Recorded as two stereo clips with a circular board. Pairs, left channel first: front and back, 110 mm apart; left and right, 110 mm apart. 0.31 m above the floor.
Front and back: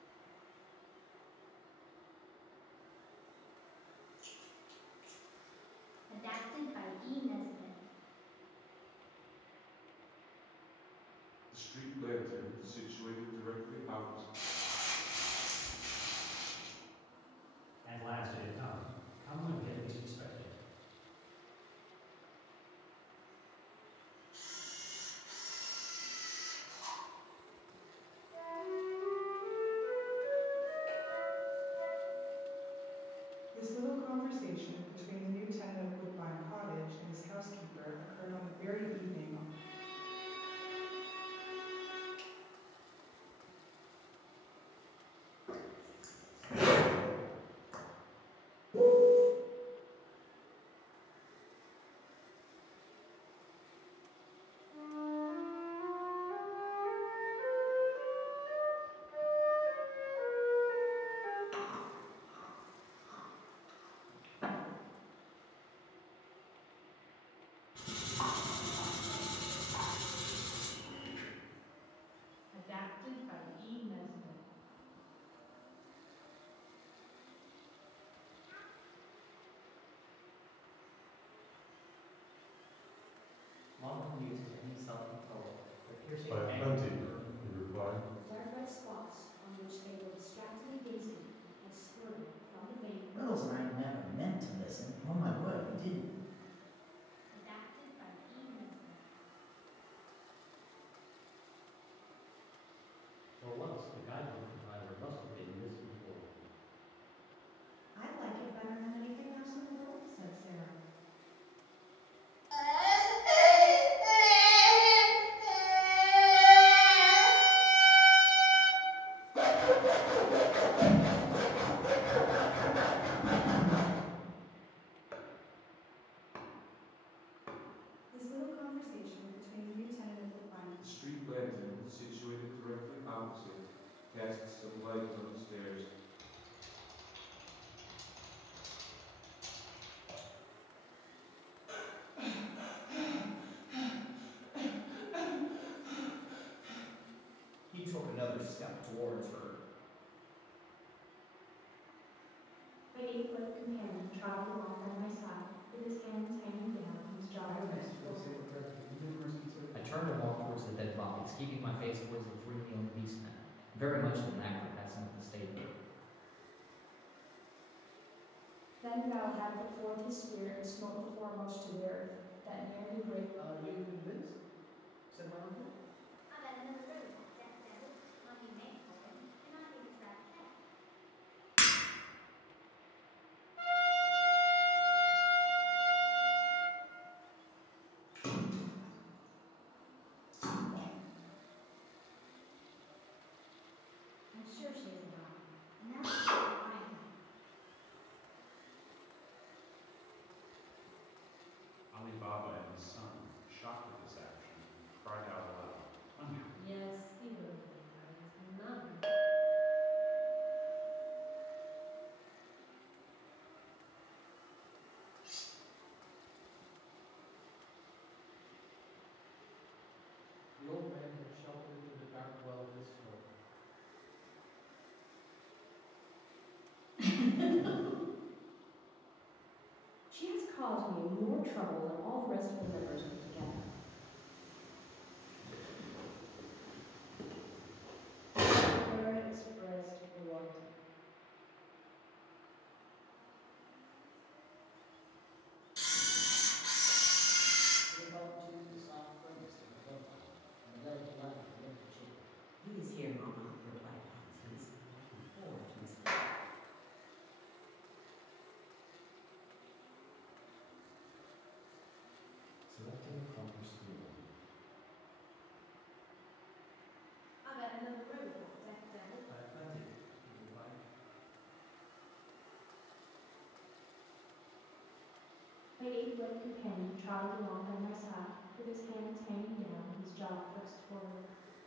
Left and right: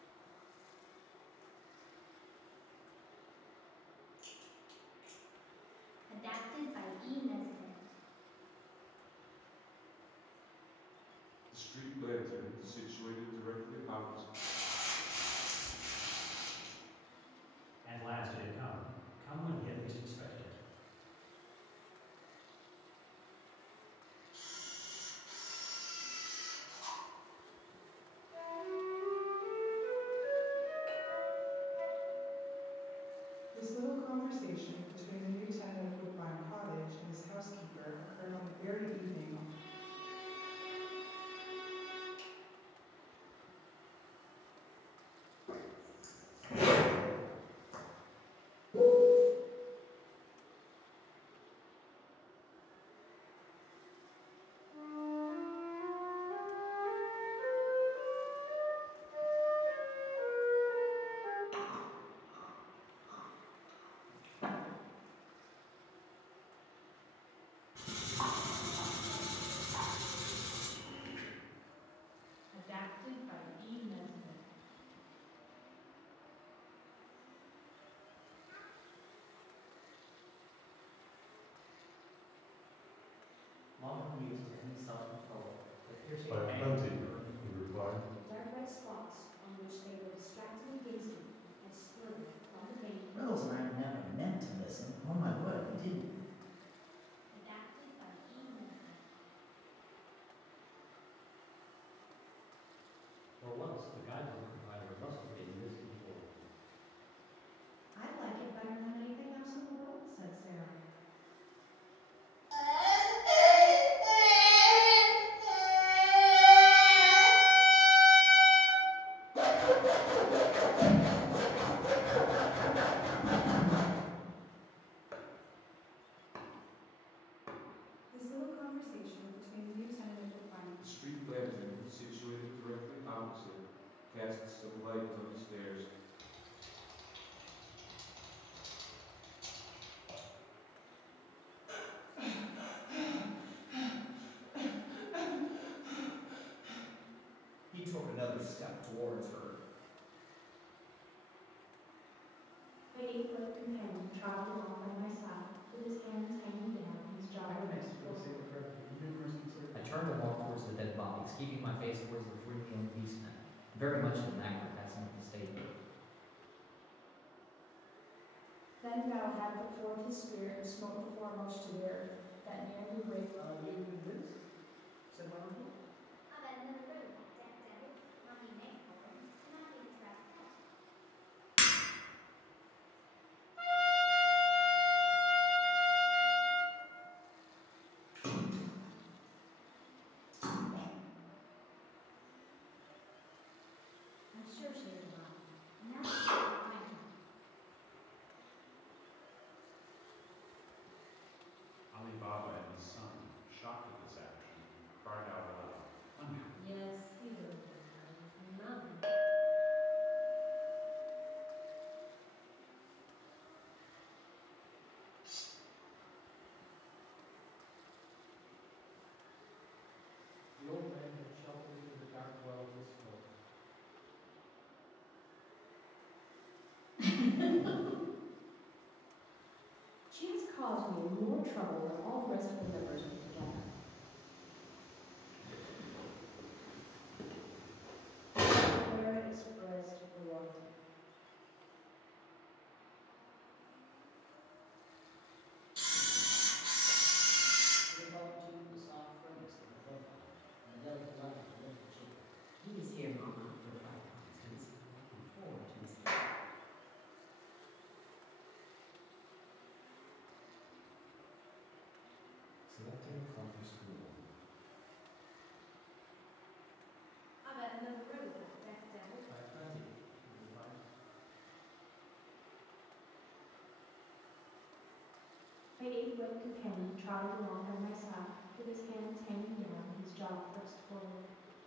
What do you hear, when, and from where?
4.2 s a crack: 120° left, 1.4 m
6.1 s a woman speaking: 165° right, 1.6 m
11.5 s a man speaking: 75° left, 1.4 m
14.3 s crumpling: 35° left, 1.0 m
17.8 s a man speaking: 160° right, 1.8 m
24.3 s a camera shutter: 60° left, 1.9 m
28.3 s a flute: 20° right, 1.2 m
30.9 s a clink: 170° right, 1.9 m
33.5 s a woman speaking: 110° left, 1.3 m
39.5 s a violin: 75° left, 1.5 m
42.2 s a finger snap: 105° left, 1.3 m
45.5 s a zipper: 100° left, 1.1 m
48.7 s a piano: 120° left, 0.9 m
54.7 s a flute: 95° right, 1.8 m
61.5 s chewing: 95° left, 1.2 m
67.8 s cutlery clinking: 35° right, 0.9 m
72.5 s a woman speaking: 125° right, 1.3 m
78.5 s a child speaking: 120° left, 1.6 m
83.8 s a man speaking: 150° right, 1.7 m
86.3 s a man speaking: 120° left, 1.2 m
88.2 s a woman speaking: 170° left, 2.0 m
93.1 s a man speaking: 135° right, 1.7 m
97.3 s a woman speaking: 120° right, 1.5 m
103.4 s a man speaking: 40° left, 0.9 m
108.0 s a woman speaking: 135° left, 1.3 m
112.5 s a baby crying: 75° right, 0.8 m
116.3 s a trumpet: 170° left, 1.5 m
119.3 s scissors: 85° left, 1.3 m
125.1 s chopping: 130° right, 0.5 m
128.1 s a woman speaking: 60° left, 1.6 m
130.8 s a man speaking: 160° right, 1.2 m
136.2 s typing on a keyboard: 125° right, 0.8 m
141.7 s breathing: 90° left, 1.7 m
147.7 s a man speaking: 55° right, 1.1 m
152.9 s a woman speaking: 110° right, 1.7 m
157.4 s a man speaking: 25° left, 1.0 m
159.7 s a man speaking: 45° left, 0.9 m
165.6 s a drawer: 30° left, 1.4 m
168.8 s a woman speaking: 150° left, 1.1 m
173.3 s a man speaking: 120° left, 1.0 m
176.3 s a woman speaking: 65° right, 1.2 m
181.6 s breaking glass: 65° left, 0.6 m
183.6 s a trumpet: 5° left, 0.9 m
188.2 s a splash: 40° right, 0.9 m
194.3 s a woman speaking: 120° left, 1.6 m
196.0 s a drill: 95° right, 1.1 m
201.9 s a man speaking: 120° left, 0.9 m
206.5 s a woman speaking: 25° left, 1.3 m
209.0 s a clink: 95° right, 0.5 m
215.2 s cutlery clinking: 100° right, 0.6 m
220.6 s a man speaking: 135° left, 1.9 m
227.0 s a giggle: 85° left, 1.4 m
230.1 s a woman speaking: 60° left, 1.0 m
232.6 s cutlery clinking: 140° left, 0.7 m
238.8 s a woman speaking: 55° left, 1.2 m
245.8 s a camera shutter: 50° right, 0.7 m
247.9 s a man speaking: 75° left, 1.3 m
252.6 s a woman speaking: 150° left, 1.0 m
256.1 s a clap: 105° left, 0.8 m
262.7 s a man speaking: 35° left, 1.0 m
267.4 s a woman speaking: 5° left, 1.1 m
269.3 s a man speaking: 45° right, 1.2 m
275.8 s a woman speaking: 15° left, 1.4 m